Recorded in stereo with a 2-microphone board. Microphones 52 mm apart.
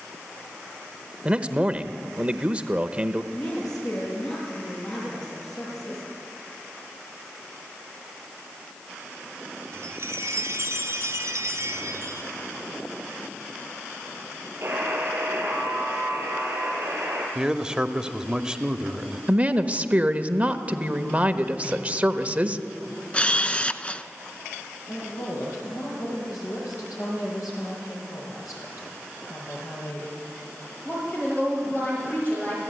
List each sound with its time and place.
1.2 s a man speaking: 20° right (ahead or behind), 0.9 m
3.3 s a woman speaking: 75° left (ahead or behind), 8 m
9.7 s a chime: 55° right (ahead or behind), 3 m
14.6 s a buzzer: 55° right (ahead or behind), 9 m
17.4 s a man speaking: 15° right (ahead or behind), 1.0 m
19.3 s a woman speaking: 25° right (ahead or behind), 1.1 m
23.1 s a camera shutter: 25° left (ahead or behind), 0.6 m
24.9 s a woman speaking: 85° left, 9.5 m
30.9 s a woman speaking: 35° left (ahead or behind), 7 m